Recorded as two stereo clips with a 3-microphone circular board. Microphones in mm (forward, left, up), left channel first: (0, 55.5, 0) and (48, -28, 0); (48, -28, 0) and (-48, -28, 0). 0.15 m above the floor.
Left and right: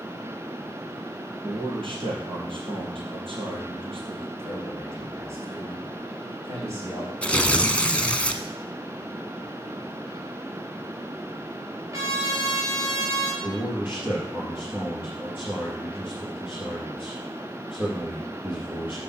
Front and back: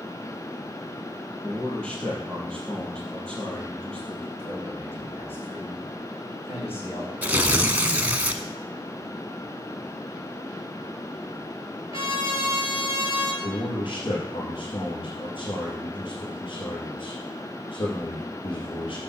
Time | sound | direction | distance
1.4 | a man speaking | 80° right | 4 m
4.4 | a man speaking | straight ahead | 6.5 m
7.2 | tearing paper | 165° left | 1.0 m
11.9 | a trumpet | 5° right | 3 m
13.4 | a man speaking | 10° left | 4 m